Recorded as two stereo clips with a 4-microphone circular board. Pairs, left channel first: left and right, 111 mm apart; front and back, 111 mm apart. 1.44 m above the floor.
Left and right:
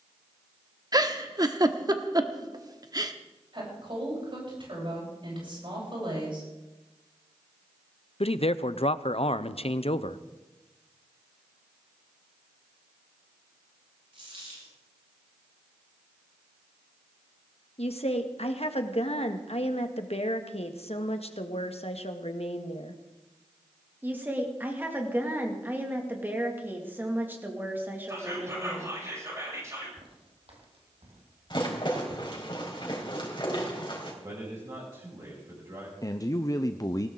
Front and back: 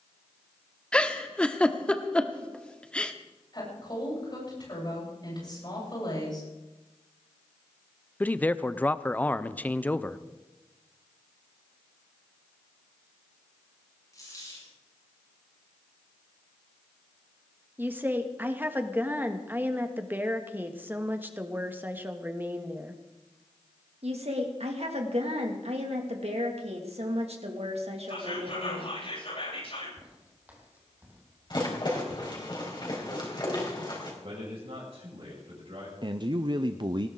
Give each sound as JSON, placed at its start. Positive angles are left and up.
{"t": 0.9, "sound": "a giggle", "azimuth_deg": -75, "distance_m": 1.1}
{"t": 3.5, "sound": "a woman speaking", "azimuth_deg": -50, "distance_m": 9.0}
{"t": 8.2, "sound": "a man speaking", "azimuth_deg": 75, "distance_m": 0.6}
{"t": 14.1, "sound": "a dropped coin", "azimuth_deg": -55, "distance_m": 9.5}
{"t": 17.8, "sound": "a woman speaking", "azimuth_deg": 110, "distance_m": 1.5}
{"t": 24.0, "sound": "a woman speaking", "azimuth_deg": -160, "distance_m": 2.5}
{"t": 28.1, "sound": "whispering", "azimuth_deg": -25, "distance_m": 8.5}
{"t": 30.0, "sound": "footsteps", "azimuth_deg": -100, "distance_m": 2.5}
{"t": 31.5, "sound": "a rattle", "azimuth_deg": 45, "distance_m": 3.5}
{"t": 34.2, "sound": "a man speaking", "azimuth_deg": -145, "distance_m": 6.0}
{"t": 36.0, "sound": "a man speaking", "azimuth_deg": 145, "distance_m": 0.6}